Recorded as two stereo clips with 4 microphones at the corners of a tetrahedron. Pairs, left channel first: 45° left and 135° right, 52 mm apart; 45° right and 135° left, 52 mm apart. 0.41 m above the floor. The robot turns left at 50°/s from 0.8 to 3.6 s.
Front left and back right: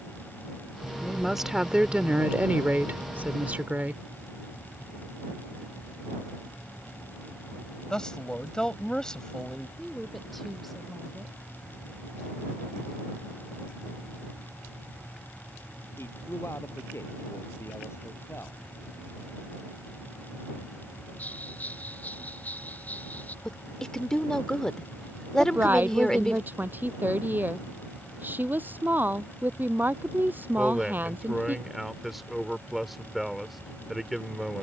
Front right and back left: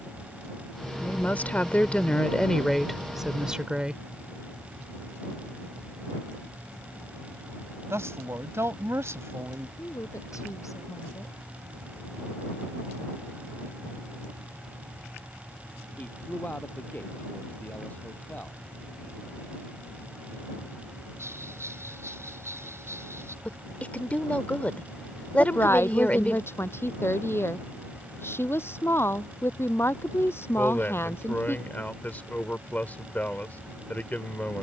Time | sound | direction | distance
1.0 | a woman speaking | 35° right | ?
7.9 | a man speaking | 120° left | ?
9.8 | a woman speaking | 40° right | ?
16.0 | a man speaking | 15° left | ?
21.2 | a bell | 105° left | ?
23.4 | a woman speaking | 20° right | ?
25.4 | a woman speaking | 85° right | ?
30.6 | a man speaking | 50° right | ?